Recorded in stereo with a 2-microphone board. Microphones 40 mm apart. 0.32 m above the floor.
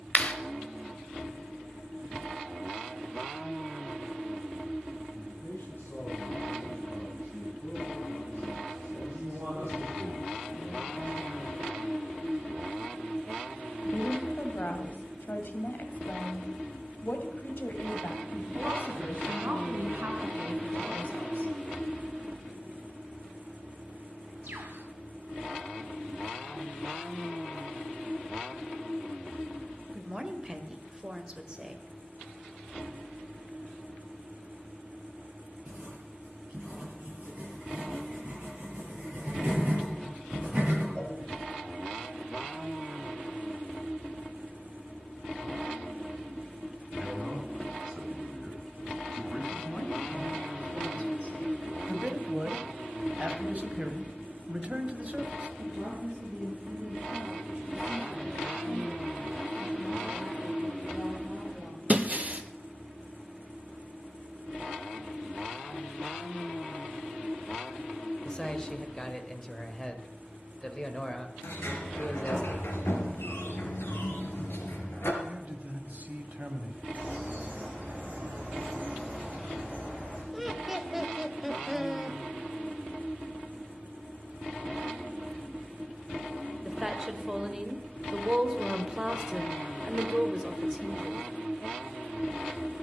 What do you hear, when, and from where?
0.1 s a clap: 35° left (ahead or behind), 1.1 m
5.1 s a man speaking: 60° left (ahead or behind), 3 m
8.9 s a man speaking: 60° right (ahead or behind), 6 m
13.8 s a woman speaking: 50° left (ahead or behind), 1.9 m
18.5 s a woman speaking: 60° right (ahead or behind), 3.5 m
24.4 s a bird: 60° right (ahead or behind), 1.9 m
29.9 s a woman speaking: 25° right (ahead or behind), 1.5 m
35.7 s writing: 35° right (ahead or behind), 6.5 m
41.0 s a cowbell: 20° left (ahead or behind), 4.5 m
47.0 s a man speaking: 15° right (ahead or behind), 4 m
49.5 s a woman speaking: 40° left (ahead or behind), 3.5 m
51.9 s a man speaking: 35° right (ahead or behind), 1.7 m
55.6 s a woman speaking: 25° right (ahead or behind), 7.5 m
61.9 s breaking glass: 35° right (ahead or behind), 0.9 m
68.2 s a man speaking: 20° left (ahead or behind), 1.5 m
71.4 s a sliding door: 70° left (ahead or behind), 2.5 m
75.2 s a man speaking: 45° right (ahead or behind), 1.7 m
77.0 s a bird: 40° right (ahead or behind), 7.5 m
80.3 s laughter: 15° right (ahead or behind), 1.1 m
86.7 s a woman speaking: 20° right (ahead or behind), 1.3 m